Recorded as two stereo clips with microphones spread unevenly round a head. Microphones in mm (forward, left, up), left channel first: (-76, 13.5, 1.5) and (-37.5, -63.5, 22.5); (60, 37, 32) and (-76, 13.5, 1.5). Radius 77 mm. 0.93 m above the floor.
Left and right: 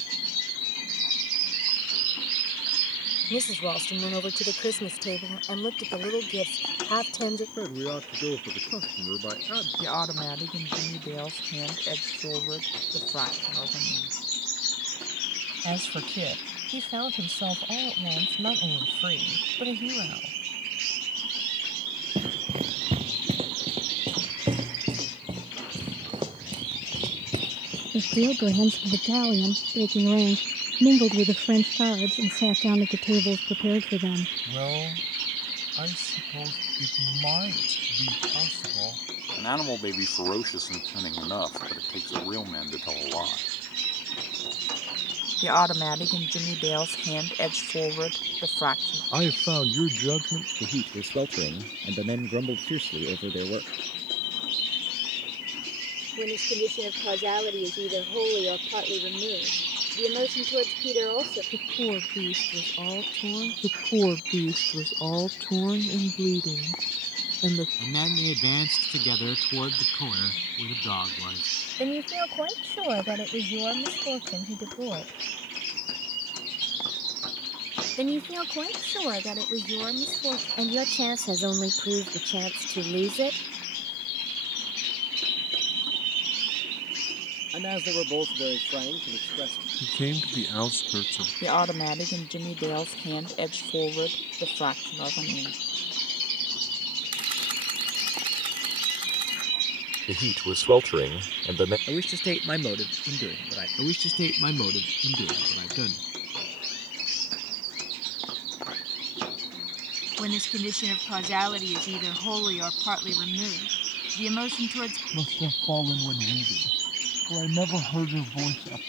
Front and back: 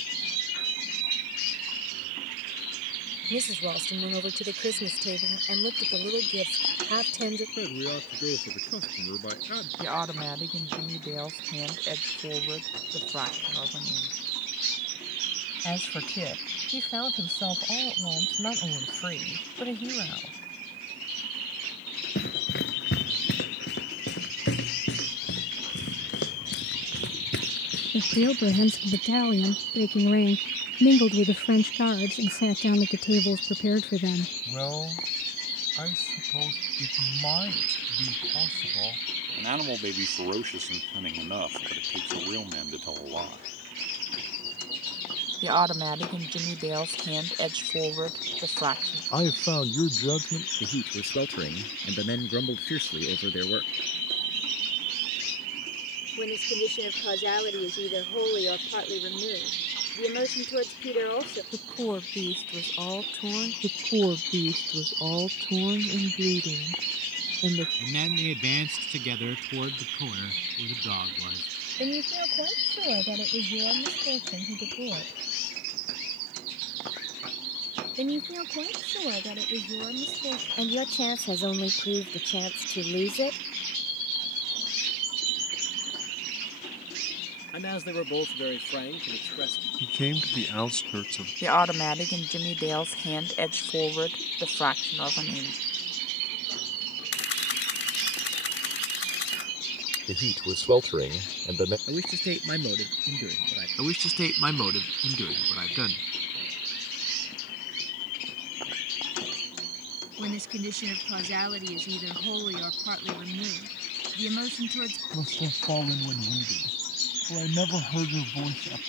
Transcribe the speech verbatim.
Missus Ralston went over to the Christmas table and looked at the little gifts, half tender. Well, we ought to go for the customer by ad. The automatic in Jimmy Dale's hand edged forward the fraction of an inch. As for Kit, he found himself all at once not only free, but a hero. The Thielbrand's battalion, breaking rank, mingled with the French guards and sat down at the tables prepared for them. Well, I suppose it might be possible. An animal may be ferocious and cunning enough, but it takes a real man to tell a lie. The automatic in Jimmy Dale's hand edged forward the fraction. I have found your judgment. The heat was sweltering, and the men grumbled fiercely over their work. When this condition of causality is either wholly or partly removed, the emotion towards Peter also. The poor beast was all torn. The poor beast was all torn and bleeding. And, the and then they advanced together toward the corner where the dog was. Then you feel quite sure that it was your misfortune he deplored. Then you feel quite sure that it was your misfortune. And your chance has only proved the chance to lose it? And as they were both very frank and expressive, he came to the outskirts of... The automatic in Jimmy Dale's hand edged forward the fraction of an inch. The heat was sweltering, and the men... I wish to state my motive in doing what I've done. I wish to state my motive in doing what I've done. When this condition of causality is either wholly or partly removed, the emotion towards... must have fallen when needed. For I never heard your voice after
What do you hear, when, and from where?
3.3 s a woman speaking: 160° left
7.6 s a man speaking: 40° left
9.8 s a woman speaking: 130° left
15.6 s a woman speaking: 70° right
22.1 s running footsteps: 15° right; by 28.9 s straight ahead
27.9 s a woman speaking: 5° left
34.5 s a man speaking: 65° right
39.4 s a man speaking: 155° left
45.4 s a woman speaking: 150° left
49.1 s a man speaking: 65° left
50.6 s a man speaking: 15° right
56.2 s a woman speaking: 20° right
61.5 s a woman speaking: 90° left
63.6 s a woman speaking: 160° left
67.8 s a man speaking: 155° left
71.8 s a woman speaking: 125° right
78.0 s a woman speaking: 135° right
80.6 s a woman speaking: 40° right
87.5 s a man speaking: 10° right
89.8 s a man speaking: 110° left
91.4 s a woman speaking: 90° left
97.1 s a camera shutter: 5° right
100.1 s a man speaking: 110° right
101.9 s a man speaking: 155° right
103.8 s a man speaking: 95° left
110.2 s a woman speaking: 140° right
115.1 s a man speaking: 50° left